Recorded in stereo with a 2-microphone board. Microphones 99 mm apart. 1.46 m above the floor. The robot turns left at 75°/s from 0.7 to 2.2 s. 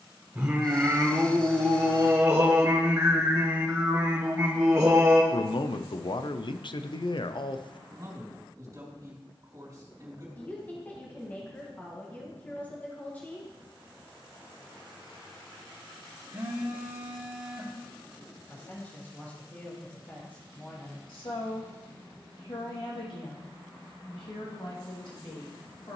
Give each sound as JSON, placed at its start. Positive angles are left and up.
{"t": 0.3, "sound": "singing", "azimuth_deg": -25, "distance_m": 1.9}
{"t": 5.3, "sound": "a man speaking", "side_deg": 55, "distance_m": 0.5}
{"t": 7.9, "sound": "a man speaking", "side_deg": -40, "distance_m": 3.5}
{"t": 10.4, "sound": "a woman speaking", "side_deg": 15, "distance_m": 1.7}
{"t": 16.3, "sound": "a phone buzzing", "side_deg": -75, "distance_m": 2.0}
{"t": 18.5, "sound": "a man speaking", "side_deg": 30, "distance_m": 2.5}
{"t": 21.1, "sound": "a woman speaking", "side_deg": 60, "distance_m": 2.5}